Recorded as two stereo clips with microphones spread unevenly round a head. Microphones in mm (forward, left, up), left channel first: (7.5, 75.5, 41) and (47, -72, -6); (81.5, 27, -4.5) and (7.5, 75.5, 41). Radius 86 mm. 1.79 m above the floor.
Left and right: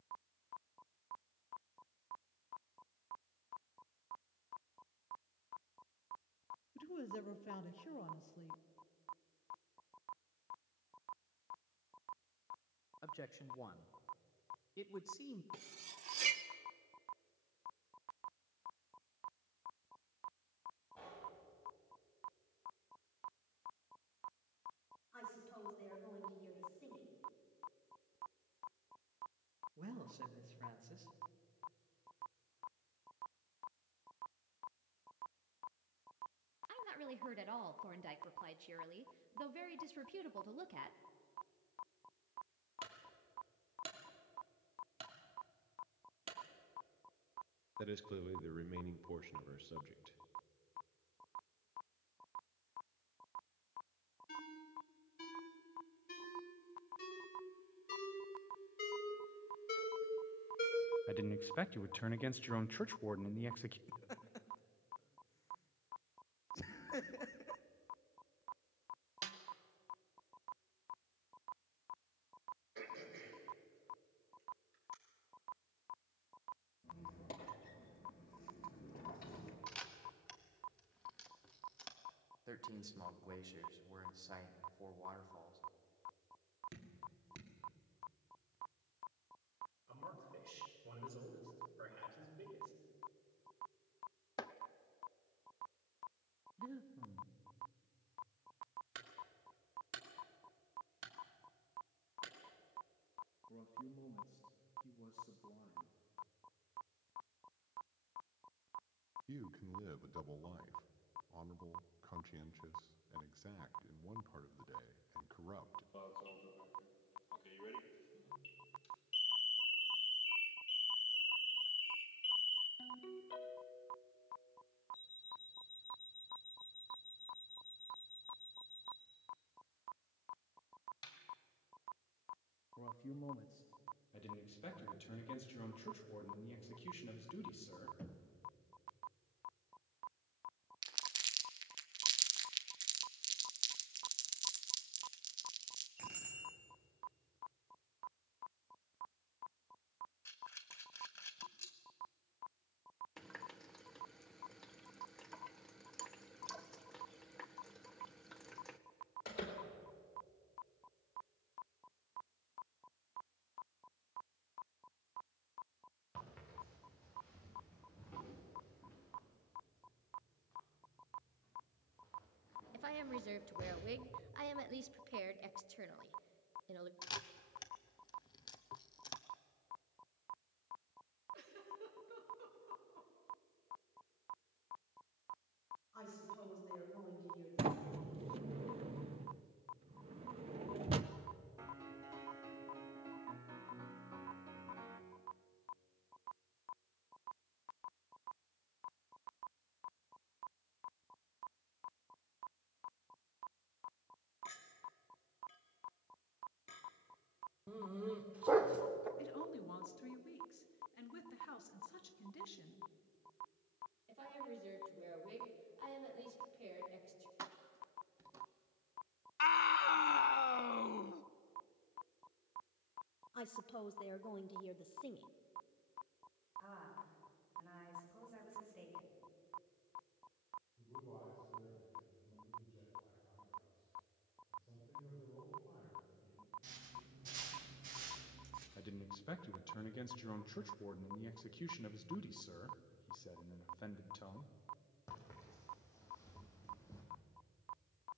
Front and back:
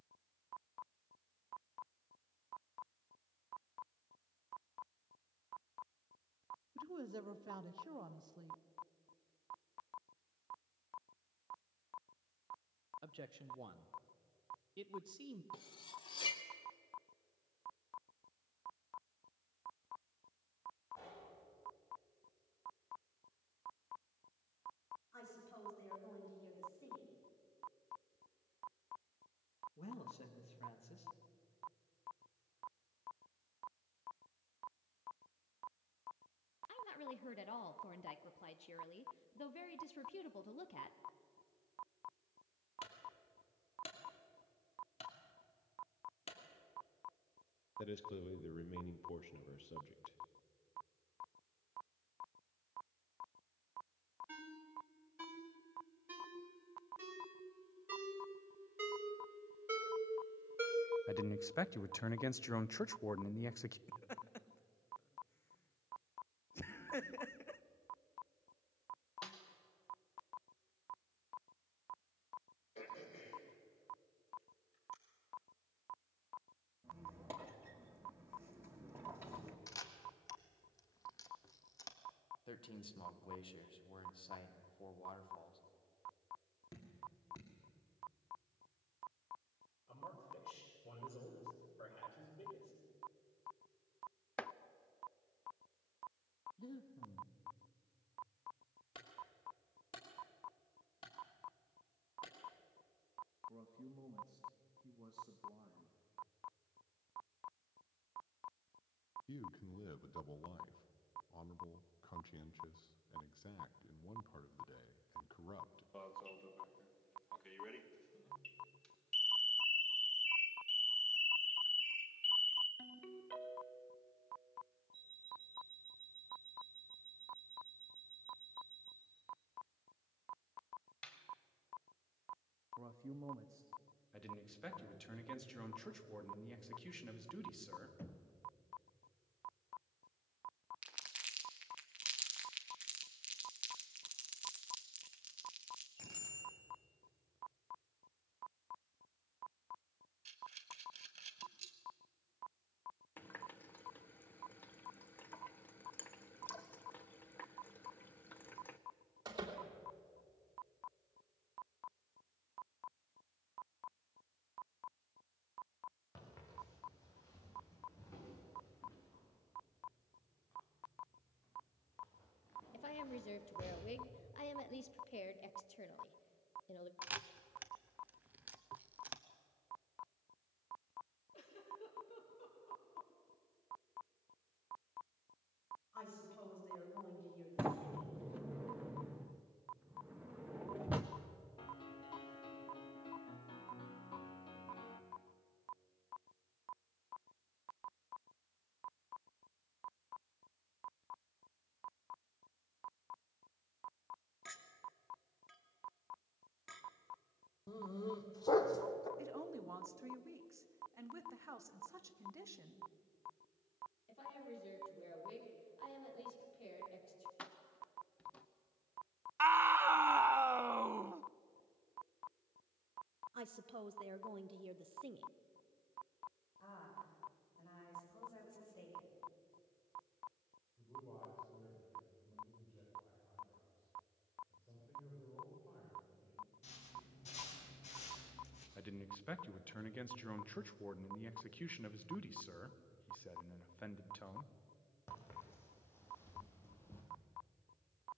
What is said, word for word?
But who has ever found a Huron asleep? Objection one. It would seem... I suppose they are going to hear the singing. Well, said Miss Frances, I'm not really hurt at all, Thorndyke replied cheerily, though very disreputable to look at. That is clearly the remaining portion of our subject. I didn't expect you would turn against your own churchwarden in the execution. Thirteen small glaciers were in sight and four waterfalls. A markfish, one is oldest, perhaps is biggest. For a few moments, he was sublime. Few can live a double life, honorable, conscientious, and exact in one part of the day, and corrupt. Oh, it's all the back there. Okay, you ready? Mm-hmm. For a few moments. I didn't expect you to turn against your own churchwarden in the execution of his duties, sir. If I am reserved to wear a wig, I am at least prepared externally. In a I suppose they are going to hear the singing. It only wants three weeks, and with the house in such a condition. If I am reserved to wear a wig, I am at least prepared externally. Ow! I suppose they are going to hear the singing. Ah, and I suppose I was mistaken. The blue eyes stared at him from under the jet black eyebrows, and something of their old fire began to I didn't expect you would turn against your own churchwarden in the execution of his duties, sir, he said in an offended tone.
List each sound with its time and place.
6.8 s a woman speaking: 140° left, 0.9 m
13.0 s a man speaking: 170° left, 0.7 m
15.5 s cutlery clinking: 85° right, 0.9 m
21.0 s knocking: 25° left, 9 m
25.1 s a woman speaking: 25° left, 6.5 m
29.8 s a man speaking: 30° right, 2.5 m
36.7 s a woman speaking: 30° right, 0.7 m
42.8 s a clunk: 15° right, 2.5 m
47.8 s a man speaking: 45° right, 0.7 m
54.3 s a ringtone: 90° left, 4 m
61.1 s a man speaking: 25° left, 0.6 m
63.9 s laughter: 35° left, 0.9 m
69.2 s a snare drum: 130° right, 1.0 m
72.8 s throat clearing: 55° right, 5 m
76.8 s a squeak: 105° left, 2.5 m
79.7 s a camera shutter: 35° left, 1.7 m
82.5 s a man speaking: 5° right, 2.0 m
86.7 s dripping: 105° right, 1.9 m
89.9 s a man speaking: 50° right, 6 m
94.4 s chopping: 65° left, 0.6 m
96.6 s breathing: 15° left, 1.6 m
99.0 s a clunk: 95° right, 2.5 m
103.5 s a man speaking: 135° left, 1.5 m
109.3 s a man speaking: 5° right, 0.7 m
115.9 s an alarm: 55° left, 2.5 m
122.8 s a ringtone: 50° left, 2.5 m
124.9 s an alarm clock: 115° left, 6 m
131.0 s a snare drum: 65° left, 2.5 m
132.8 s a man speaking: 130° left, 0.9 m
134.1 s a man speaking: 55° left, 3.5 m
138.0 s knocking: 65° left, 0.7 m
140.8 s crumpling: 150° right, 0.7 m
146.0 s a bicycle bell: 10° left, 7.5 m
150.2 s breathing: straight behind, 0.9 m
153.2 s a running tap: 85° left, 0.8 m
159.2 s a door slam: 125° left, 3 m
166.2 s footsteps: 25° left, 8 m; by 173.7 s 35° left, 11.5 m
172.7 s a woman speaking: 55° right, 0.9 m
177.0 s a camera shutter: 130° left, 0.6 m
181.3 s a giggle: 55° right, 3 m
185.9 s a woman speaking: 35° left, 9 m
187.6 s a sliding door: 140° right, 0.6 m
191.6 s a piano: 10° left, 1.3 m
204.4 s a clink: 65° left, 3 m
207.7 s a dog barking: 30° left, 1.5 m
209.2 s a woman speaking: 95° left, 1.7 m
214.1 s a woman speaking: 25° right, 6.5 m
217.4 s keys jangling: 165° right, 0.7 m
219.4 s a scream: 80° left, 0.5 m
223.3 s a woman speaking: 160° left, 0.8 m
226.6 s a woman speaking: 10° left, 8.5 m
230.8 s a man speaking: 45° left, 8.5 m
236.6 s footsteps: 30° right, 3.5 m; by 238.7 s 35° right, 4.5 m
238.8 s a man speaking: 55° left, 1.4 m
245.1 s footsteps: 40° left, 5 m; by 247.0 s 45° left, 4 m